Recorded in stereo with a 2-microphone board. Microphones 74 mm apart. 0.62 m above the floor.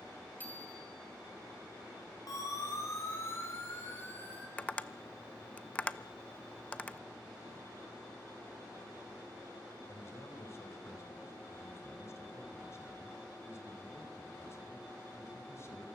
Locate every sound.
0.4 s a bicycle bell: 20° left (ahead or behind), 2.5 m
2.3 s a siren: 50° left (ahead or behind), 5.5 m; by 4.5 s 20° left (ahead or behind), 4.5 m
4.6 s tapping: 20° left (ahead or behind), 0.5 m
9.9 s a man speaking: 35° left (ahead or behind), 3.5 m